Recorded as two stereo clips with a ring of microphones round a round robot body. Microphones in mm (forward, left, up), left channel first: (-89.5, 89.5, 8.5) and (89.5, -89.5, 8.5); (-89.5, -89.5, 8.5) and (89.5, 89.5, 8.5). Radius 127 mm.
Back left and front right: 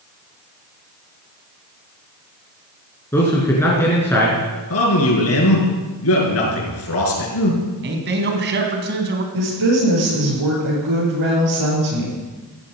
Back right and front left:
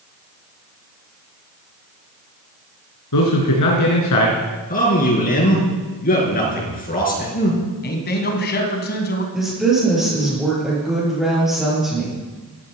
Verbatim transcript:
Those who could not get inside. Come, you limb. You have nothing frostbitten. Ain't they no Shepherdson to... This business is worth a good round sum to me.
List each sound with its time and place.
3.1 s a man speaking: 145° right, 3 m
4.7 s a man speaking: 170° left, 5.5 m
7.8 s a man speaking: 85° right, 3 m
9.3 s a woman speaking: 45° right, 8.5 m